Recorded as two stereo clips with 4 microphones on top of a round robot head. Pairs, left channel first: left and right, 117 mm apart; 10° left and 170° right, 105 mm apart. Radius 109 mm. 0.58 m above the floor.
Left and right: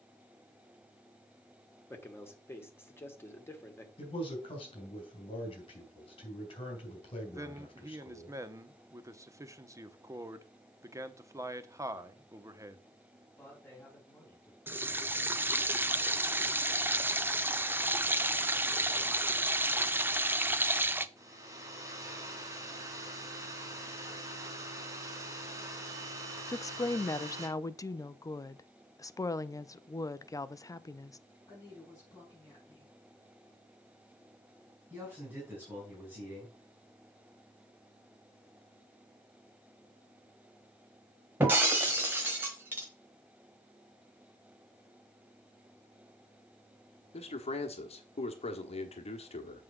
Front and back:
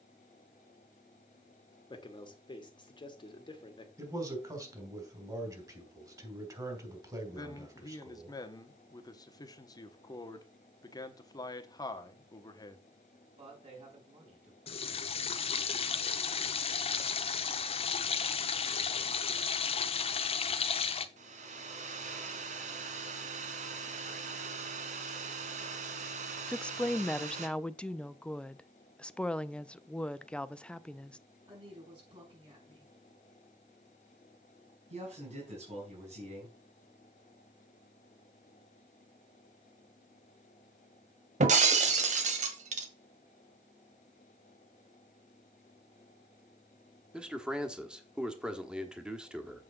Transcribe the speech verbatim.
Bechammel's face suggested a different explanation. It was a custom with the larger pupils to return to the playground then after he school. And his men, with a sufficiency of cord, began to fly it high overhead. But they haven't money to... To explain matters now would do no good, spoiling as it would Galva's happiness. Anita was plucking at me. He often did this while he was eating. Mister Francis, who was presently introduced to her,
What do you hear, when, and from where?
1.9 s a man speaking: 30° left, 1.6 m
4.0 s a man speaking: 135° left, 3 m
7.3 s a man speaking: 35° right, 1.1 m
13.4 s a man speaking: 165° left, 4.5 m
14.7 s a running tap: 15° right, 0.8 m
21.2 s a hair dryer: 160° right, 0.9 m
26.5 s a woman speaking: 85° left, 0.6 m
31.5 s a woman speaking: 155° left, 5 m
34.9 s a man speaking: 165° right, 3.5 m
41.4 s breaking glass: 165° right, 1.2 m
47.1 s a man speaking: 110° left, 1.3 m